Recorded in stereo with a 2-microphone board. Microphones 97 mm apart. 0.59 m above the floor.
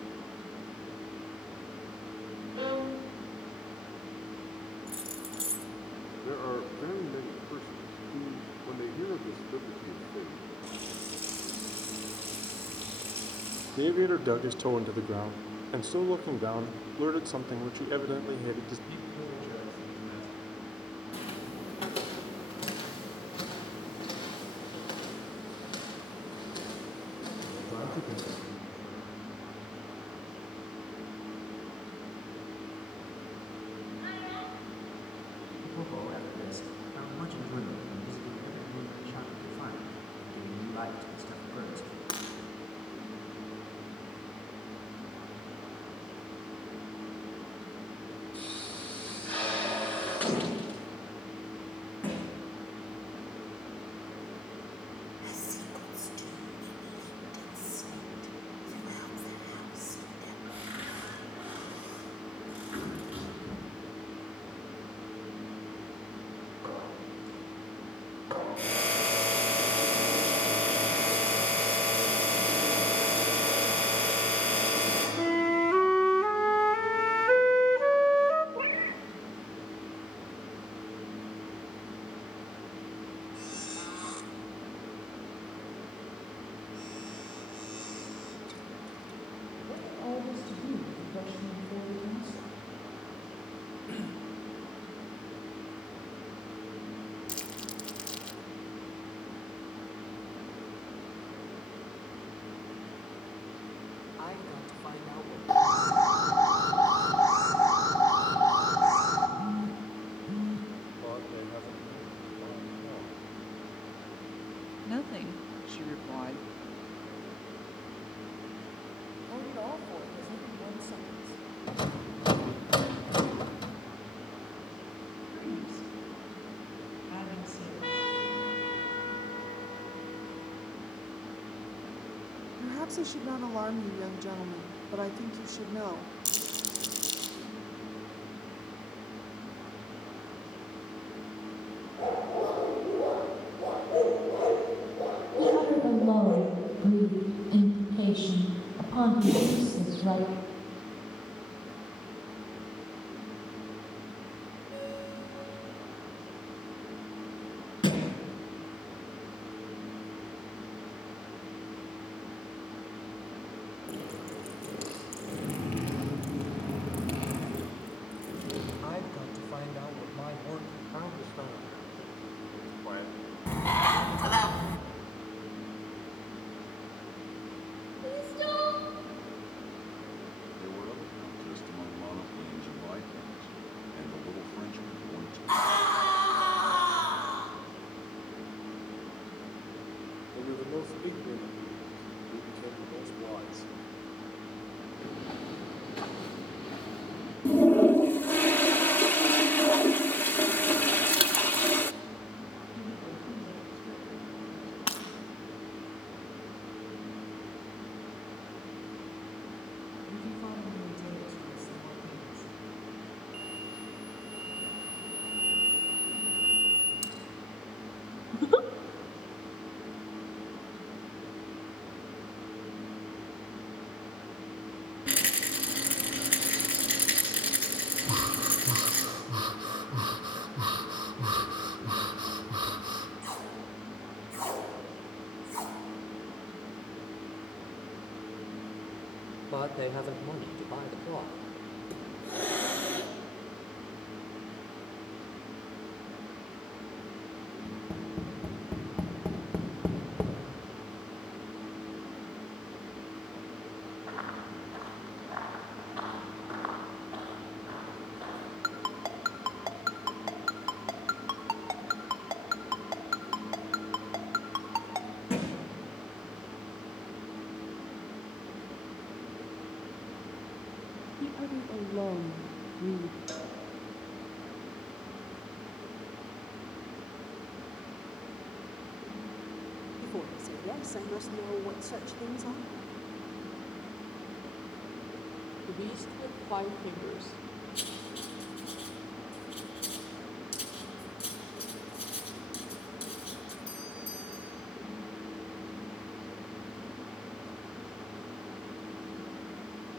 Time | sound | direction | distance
2.5 | a violin | 50° right (ahead or behind) | 1.7 m
4.9 | keys jangling | 75° right (ahead or behind) | 1.0 m
6.2 | a man speaking | 40° left (ahead or behind) | 1.1 m
10.6 | a running tap | 25° right (ahead or behind) | 8.5 m
13.8 | a man speaking | 45° right (ahead or behind) | 0.8 m
18.9 | a man speaking | 80° left | 5.5 m
21.1 | footsteps | 80° left | 3 m
27.4 | a man speaking | 40° left (ahead or behind) | 7.5 m
34.0 | a child speaking | 80° left | 6.5 m
35.6 | a man speaking | 75° left (ahead or behind) | 5 m
42.1 | breaking glass | 50° left (ahead or behind) | 6 m
48.3 | a pop | 15° left (ahead or behind) | 8.5 m
52.0 | a thud | 15° left (ahead or behind) | 9.5 m
55.2 | whispering | 35° left (ahead or behind) | 4 m
60.4 | a cupboard door | 15° right (ahead or behind) | 8.5 m
66.6 | a clink | 35° right (ahead or behind) | 5.5 m
68.6 | a drill | 15° left (ahead or behind) | 7.5 m
75.2 | a flute | 10° left (ahead or behind) | 0.8 m
78.5 | a cat meowing | 60° right (ahead or behind) | 0.6 m
83.3 | a squeak | 55° left (ahead or behind) | 2.5 m
89.6 | a woman speaking | 70° left (ahead or behind) | 3.5 m
93.9 | throat clearing | 20° left (ahead or behind) | 3 m
97.3 | crumpling | 10° left (ahead or behind) | 1.2 m
104.2 | a man speaking | 50° left (ahead or behind) | 2.5 m
105.5 | an alarm | 35° left (ahead or behind) | 2.5 m
109.4 | a phone buzzing | 80° right | 1.1 m
111.0 | a man speaking | 70° left (ahead or behind) | 2.0 m
114.8 | a woman speaking | 10° left (ahead or behind) | 0.7 m
119.1 | a woman speaking | 20° right (ahead or behind) | 2.5 m
121.7 | a rattle | 55° left (ahead or behind) | 1.6 m
125.3 | a woman speaking | 75° left (ahead or behind) | 6 m
127.8 | a trumpet | 75° left (ahead or behind) | 3 m
132.6 | a woman speaking | 35° right (ahead or behind) | 0.8 m
136.2 | crumpling | 45° right (ahead or behind) | 3 m
142.0 | a dog barking | 55° left (ahead or behind) | 8.5 m
145.4 | a woman speaking | 45° left (ahead or behind) | 4 m
149.2 | a whoosh | 5° right (ahead or behind) | 3.5 m
154.7 | a ringtone | 60° left (ahead or behind) | 8.5 m
157.8 | a thud | 55° left (ahead or behind) | 3.5 m
163.9 | dripping | 20° left (ahead or behind) | 9 m
168.8 | a man speaking | 35° left (ahead or behind) | 2.5 m
170.9 | a man speaking | 40° left (ahead or behind) | 2 m
173.5 | a bird | 25° left (ahead or behind) | 1.7 m
178.0 | crying | 40° left (ahead or behind) | 3.5 m
180.6 | a man speaking | 15° left (ahead or behind) | 1.5 m
185.5 | a scream | 30° left (ahead or behind) | 6 m
190.3 | a man speaking | 40° left (ahead or behind) | 1.6 m
195.0 | footsteps | 60° left (ahead or behind) | 6.5 m
197.4 | a toilet flushing | 20° left (ahead or behind) | 0.7 m
201.1 | a splash | 70° right (ahead or behind) | 0.7 m
202.8 | a woman speaking | 80° left | 5.5 m
204.9 | breaking glass | 85° left | 3 m
210.1 | a woman speaking | 80° left | 4.5 m
213.3 | an explosion | 65° left (ahead or behind) | 1.8 m
217.0 | chewing | 80° left | 1.8 m
218.3 | a giggle | 55° left (ahead or behind) | 0.7 m
225.1 | a rattle | 15° right (ahead or behind) | 3 m
228.1 | breathing | 50° right (ahead or behind) | 2 m
233.2 | tape being pulled | 25° left (ahead or behind) | 4.5 m
239.5 | a man speaking | 65° left (ahead or behind) | 1.4 m
241.9 | a hiss | 20° left (ahead or behind) | 2.5 m
247.7 | tapping | 10° left (ahead or behind) | 2.5 m
254.1 | running footsteps | 20° right (ahead or behind) | 8 m
258.6 | a ringtone | 35° right (ahead or behind) | 1.2 m
265.3 | a thud | 85° left | 6 m
271.2 | a woman speaking | 20° left (ahead or behind) | 0.9 m
273.3 | a cowbell | 5° right (ahead or behind) | 3 m
280.0 | a woman speaking | 35° left (ahead or behind) | 1.8 m
285.7 | a woman speaking | 65° left (ahead or behind) | 1.5 m
287.8 | writing | 80° left | 4.5 m
293.7 | a doorbell | 35° right (ahead or behind) | 6.5 m